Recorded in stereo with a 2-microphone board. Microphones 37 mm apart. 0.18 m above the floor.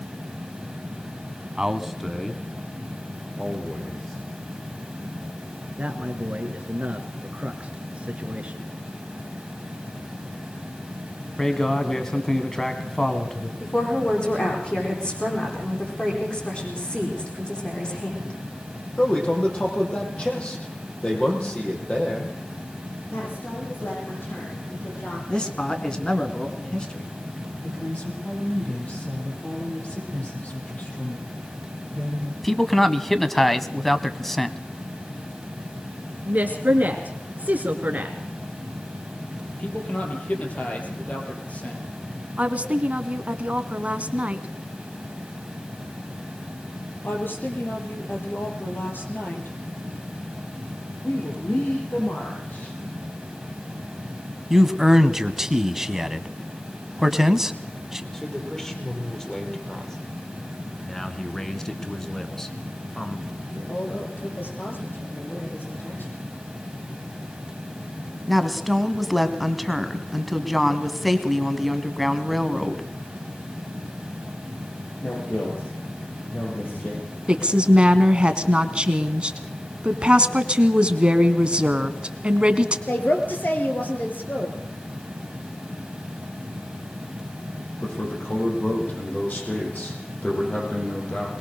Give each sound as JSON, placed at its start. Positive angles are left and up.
{"t": 1.6, "sound": "a man speaking", "side_deg": -20, "distance_m": 1.1}
{"t": 5.8, "sound": "a man speaking", "side_deg": -40, "distance_m": 3.0}
{"t": 11.4, "sound": "a man speaking", "side_deg": 15, "distance_m": 1.6}
{"t": 13.6, "sound": "a woman speaking", "side_deg": 30, "distance_m": 8.0}
{"t": 19.0, "sound": "a man speaking", "side_deg": 35, "distance_m": 6.0}
{"t": 23.1, "sound": "a woman speaking", "side_deg": 80, "distance_m": 8.0}
{"t": 25.3, "sound": "a man speaking", "side_deg": 25, "distance_m": 2.0}
{"t": 27.6, "sound": "a woman speaking", "side_deg": 45, "distance_m": 7.0}
{"t": 32.4, "sound": "a man speaking", "side_deg": 10, "distance_m": 1.0}
{"t": 36.3, "sound": "a woman speaking", "side_deg": -55, "distance_m": 2.5}
{"t": 39.6, "sound": "a man speaking", "side_deg": 40, "distance_m": 4.5}
{"t": 42.4, "sound": "a woman speaking", "side_deg": -40, "distance_m": 1.5}
{"t": 47.0, "sound": "a woman speaking", "side_deg": 65, "distance_m": 4.5}
{"t": 51.0, "sound": "a woman speaking", "side_deg": 75, "distance_m": 5.0}
{"t": 54.5, "sound": "a man speaking", "side_deg": -10, "distance_m": 1.0}
{"t": 58.1, "sound": "a man speaking", "side_deg": 20, "distance_m": 6.0}
{"t": 60.8, "sound": "a man speaking", "side_deg": 15, "distance_m": 2.0}
{"t": 63.5, "sound": "a woman speaking", "side_deg": 80, "distance_m": 7.5}
{"t": 68.3, "sound": "a woman speaking", "side_deg": 0, "distance_m": 1.4}
{"t": 75.0, "sound": "a man speaking", "side_deg": 80, "distance_m": 8.0}
{"t": 77.3, "sound": "a woman speaking", "side_deg": -30, "distance_m": 1.5}
{"t": 82.9, "sound": "a woman speaking", "side_deg": 60, "distance_m": 4.0}
{"t": 87.8, "sound": "a man speaking", "side_deg": 55, "distance_m": 8.5}